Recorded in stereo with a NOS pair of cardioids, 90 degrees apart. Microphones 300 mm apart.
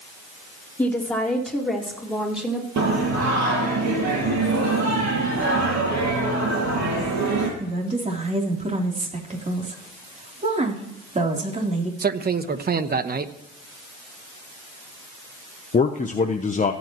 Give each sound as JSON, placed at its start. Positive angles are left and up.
{"t": 0.8, "sound": "a woman speaking", "azimuth_deg": 5, "distance_m": 3.5}
{"t": 2.8, "sound": "singing", "azimuth_deg": -65, "distance_m": 6.5}
{"t": 7.6, "sound": "a woman speaking", "azimuth_deg": -25, "distance_m": 3.5}
{"t": 12.0, "sound": "a man speaking", "azimuth_deg": -30, "distance_m": 1.1}
{"t": 15.7, "sound": "a man speaking", "azimuth_deg": 25, "distance_m": 1.0}